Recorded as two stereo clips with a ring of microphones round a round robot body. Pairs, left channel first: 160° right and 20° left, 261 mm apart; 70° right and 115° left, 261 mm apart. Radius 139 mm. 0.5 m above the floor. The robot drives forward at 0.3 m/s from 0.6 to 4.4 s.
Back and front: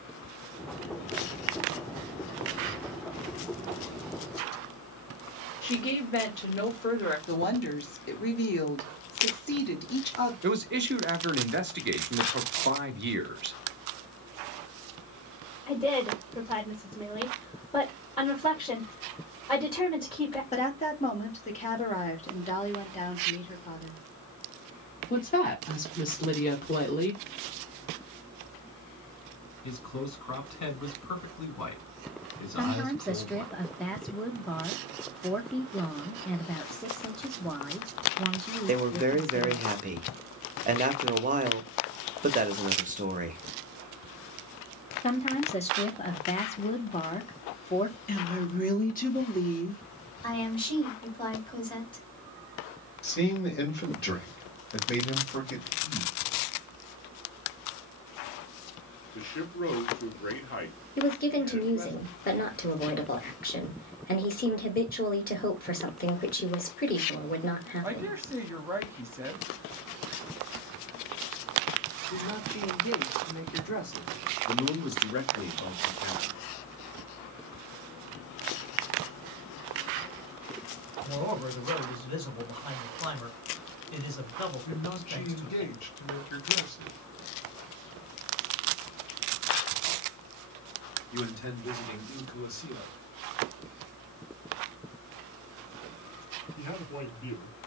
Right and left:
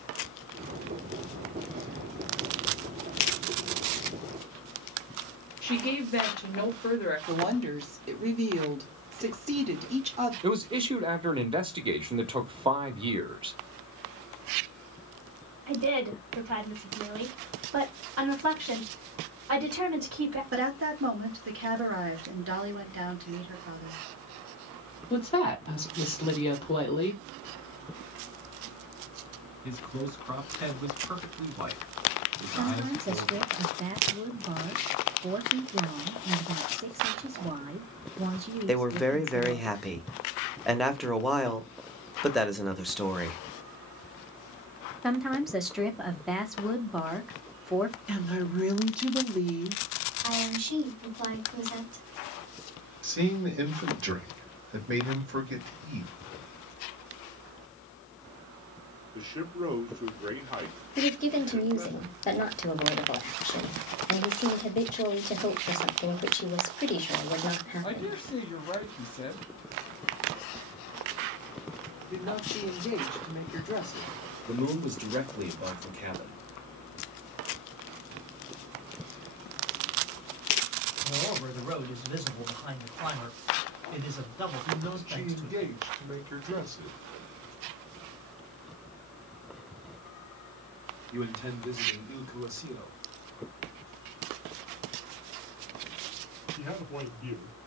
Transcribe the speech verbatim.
She gave vent to no further. The wonders it revealed succeeded each other. It was issued after an investigation that took five years. I did, replied Missus Neely, but on reflection, I determined to keep back. But at that moment, the cab arrived, and Dolly went down to meet her father. What's that? Asked Miss Lydia politely. His close-cropped head was perfectly white. His Sometimes a strip of basswood bark, four feet long and about six inches wide, was used. They were very, very happy. And after a while, but that is another story. Sometimes a strip of basswood bark, four feet. Am I really to believe? I am she, replied Cosette. Seeing the infant drink had made him forget teeth. The ship rose to a great height. He was given to musing, but not to avoidable action, and he seemed habitually to hope for something which he was pretty sure would not happen. I dare say you're right, he said. Did not she engage to make your dresses? The moon was directly above the cabin. Moreover, the road is visible behind the climber. It is of double. Did not she engage to make your dresses? You intend visiting Il Colosseum? He had a white beard,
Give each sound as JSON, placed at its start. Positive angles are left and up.
{"t": 5.6, "sound": "a woman speaking", "azimuth_deg": -120, "distance_m": 1.4}
{"t": 7.3, "sound": "a woman speaking", "azimuth_deg": 170, "distance_m": 1.4}
{"t": 10.4, "sound": "a man speaking", "azimuth_deg": 50, "distance_m": 0.8}
{"t": 15.7, "sound": "a woman speaking", "azimuth_deg": 135, "distance_m": 1.9}
{"t": 20.5, "sound": "a woman speaking", "azimuth_deg": 140, "distance_m": 1.4}
{"t": 25.1, "sound": "a woman speaking", "azimuth_deg": -125, "distance_m": 1.2}
{"t": 29.6, "sound": "a man speaking", "azimuth_deg": -165, "distance_m": 3.0}
{"t": 32.6, "sound": "a woman speaking", "azimuth_deg": 120, "distance_m": 0.7}
{"t": 38.7, "sound": "a man speaking", "azimuth_deg": 25, "distance_m": 0.8}
{"t": 45.0, "sound": "a woman speaking", "azimuth_deg": -160, "distance_m": 0.7}
{"t": 48.1, "sound": "a woman speaking", "azimuth_deg": -165, "distance_m": 1.0}
{"t": 50.2, "sound": "a woman speaking", "azimuth_deg": 130, "distance_m": 2.0}
{"t": 53.0, "sound": "a man speaking", "azimuth_deg": 155, "distance_m": 1.8}
{"t": 59.1, "sound": "a man speaking", "azimuth_deg": 180, "distance_m": 1.2}
{"t": 61.0, "sound": "a woman speaking", "azimuth_deg": -115, "distance_m": 1.5}
{"t": 67.8, "sound": "a man speaking", "azimuth_deg": -40, "distance_m": 1.1}
{"t": 72.1, "sound": "a man speaking", "azimuth_deg": -160, "distance_m": 1.4}
{"t": 74.5, "sound": "a man speaking", "azimuth_deg": 170, "distance_m": 1.8}
{"t": 81.0, "sound": "a man speaking", "azimuth_deg": -165, "distance_m": 3.0}
{"t": 84.7, "sound": "a man speaking", "azimuth_deg": -170, "distance_m": 1.5}
{"t": 91.1, "sound": "a man speaking", "azimuth_deg": -170, "distance_m": 2.0}
{"t": 96.6, "sound": "a man speaking", "azimuth_deg": -160, "distance_m": 2.5}